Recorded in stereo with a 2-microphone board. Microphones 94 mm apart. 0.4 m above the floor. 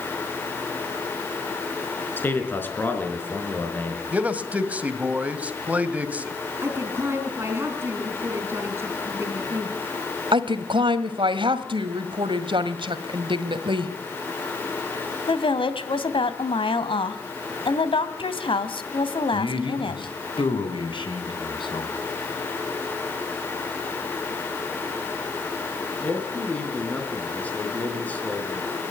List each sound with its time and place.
2.2 s a man speaking: 20° left (ahead or behind), 4.5 m
4.1 s a man speaking: 15° right (ahead or behind), 2.5 m
6.6 s a woman speaking: 25° right (ahead or behind), 7 m
10.3 s a woman speaking: 60° right (ahead or behind), 1.9 m
15.3 s a woman speaking: 65° left (ahead or behind), 2.5 m
19.3 s a man speaking: 60° left (ahead or behind), 4 m
26.0 s a man speaking: 15° left (ahead or behind), 5 m